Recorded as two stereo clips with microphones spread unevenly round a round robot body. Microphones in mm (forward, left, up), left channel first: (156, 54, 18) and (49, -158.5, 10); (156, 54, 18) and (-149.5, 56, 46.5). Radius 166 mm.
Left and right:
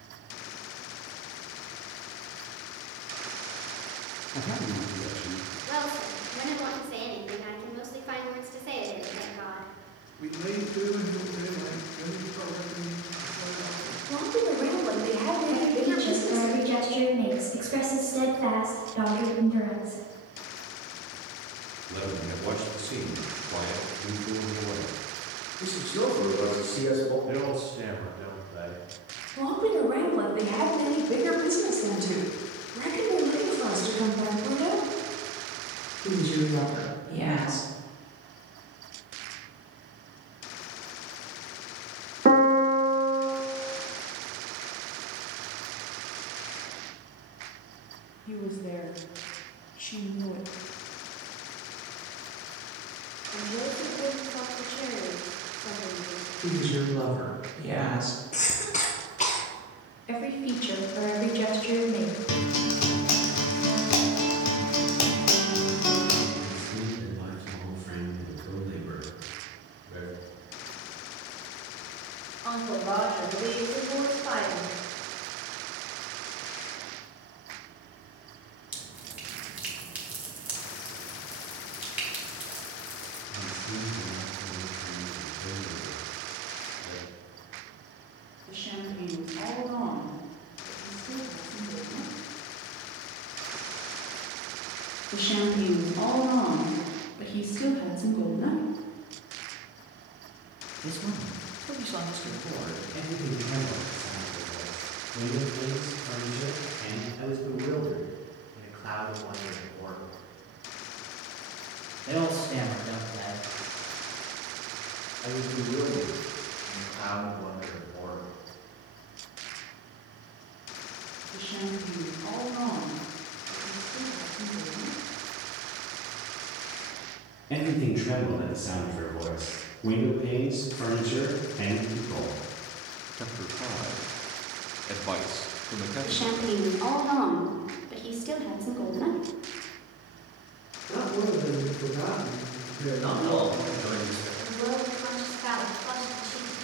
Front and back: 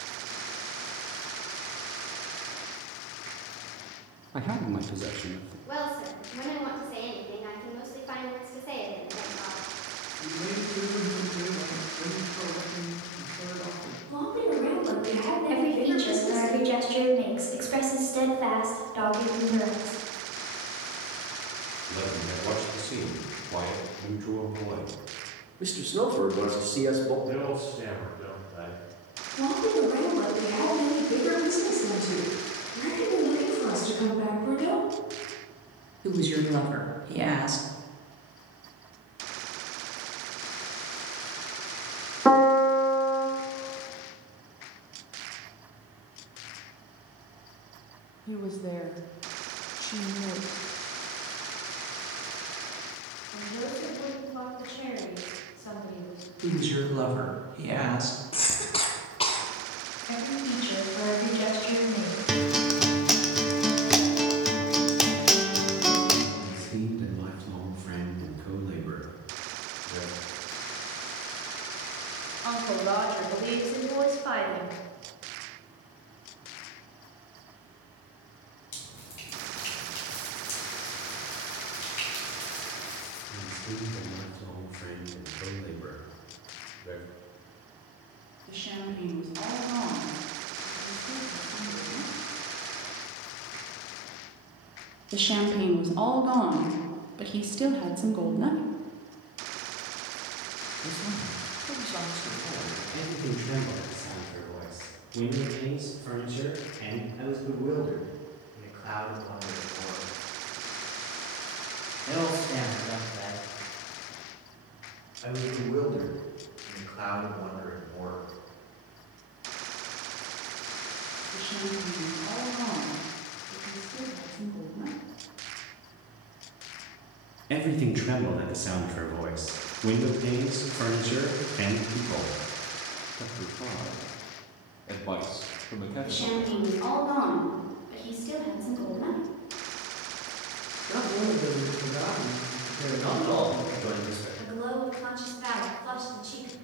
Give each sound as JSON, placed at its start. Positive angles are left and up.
{"t": 4.3, "sound": "a man speaking", "azimuth_deg": 110, "distance_m": 0.6}
{"t": 5.7, "sound": "a woman speaking", "azimuth_deg": -80, "distance_m": 1.5}
{"t": 10.2, "sound": "a man speaking", "azimuth_deg": -100, "distance_m": 1.6}
{"t": 14.1, "sound": "a woman speaking", "azimuth_deg": -35, "distance_m": 2.5}
{"t": 15.5, "sound": "a woman speaking", "azimuth_deg": -175, "distance_m": 2.0}
{"t": 21.9, "sound": "a man speaking", "azimuth_deg": -130, "distance_m": 1.2}
{"t": 25.6, "sound": "a man speaking", "azimuth_deg": 110, "distance_m": 1.3}
{"t": 27.3, "sound": "a man speaking", "azimuth_deg": -95, "distance_m": 0.8}
{"t": 29.4, "sound": "a woman speaking", "azimuth_deg": -50, "distance_m": 2.5}
{"t": 36.0, "sound": "a woman speaking", "azimuth_deg": 125, "distance_m": 1.3}
{"t": 42.2, "sound": "a piano", "azimuth_deg": -85, "distance_m": 1.0}
{"t": 48.3, "sound": "a woman speaking", "azimuth_deg": 55, "distance_m": 0.7}
{"t": 53.3, "sound": "a woman speaking", "azimuth_deg": 10, "distance_m": 1.6}
{"t": 56.4, "sound": "a woman speaking", "azimuth_deg": 160, "distance_m": 1.6}
{"t": 58.3, "sound": "a cough", "azimuth_deg": 40, "distance_m": 0.8}
{"t": 60.1, "sound": "a woman speaking", "azimuth_deg": 10, "distance_m": 1.6}
{"t": 62.3, "sound": "a guitar", "azimuth_deg": 90, "distance_m": 0.6}
{"t": 66.3, "sound": "a man speaking", "azimuth_deg": -155, "distance_m": 2.0}
{"t": 72.4, "sound": "a woman speaking", "azimuth_deg": 150, "distance_m": 1.3}
{"t": 78.7, "sound": "dripping", "azimuth_deg": -35, "distance_m": 3.0}
{"t": 83.3, "sound": "a man speaking", "azimuth_deg": 80, "distance_m": 1.8}
{"t": 88.5, "sound": "a woman speaking", "azimuth_deg": -130, "distance_m": 1.4}
{"t": 95.1, "sound": "a woman speaking", "azimuth_deg": 105, "distance_m": 1.0}
{"t": 100.8, "sound": "a man speaking", "azimuth_deg": -85, "distance_m": 1.0}
{"t": 102.9, "sound": "a man speaking", "azimuth_deg": 175, "distance_m": 1.7}
{"t": 107.2, "sound": "a man speaking", "azimuth_deg": -120, "distance_m": 1.8}
{"t": 112.1, "sound": "a man speaking", "azimuth_deg": -95, "distance_m": 1.3}
{"t": 115.2, "sound": "a man speaking", "azimuth_deg": 150, "distance_m": 2.5}
{"t": 121.3, "sound": "a woman speaking", "azimuth_deg": -140, "distance_m": 2.5}
{"t": 127.5, "sound": "a man speaking", "azimuth_deg": 135, "distance_m": 0.9}
{"t": 133.2, "sound": "a man speaking", "azimuth_deg": -30, "distance_m": 0.7}
{"t": 136.0, "sound": "a woman speaking", "azimuth_deg": -25, "distance_m": 1.8}
{"t": 140.9, "sound": "a woman speaking", "azimuth_deg": 140, "distance_m": 1.5}
{"t": 143.0, "sound": "a man speaking", "azimuth_deg": -135, "distance_m": 3.0}
{"t": 144.4, "sound": "a woman speaking", "azimuth_deg": -135, "distance_m": 2.5}